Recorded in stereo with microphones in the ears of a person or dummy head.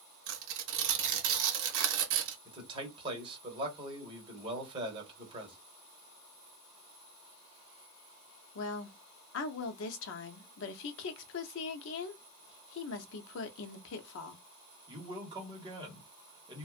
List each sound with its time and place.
0.3 s tearing paper: 70° right (ahead or behind), 1.0 m
2.5 s a man speaking: 30° right (ahead or behind), 1.3 m
8.6 s a woman speaking: 70° left (ahead or behind), 0.7 m
14.9 s a man speaking: 30° right (ahead or behind), 1.4 m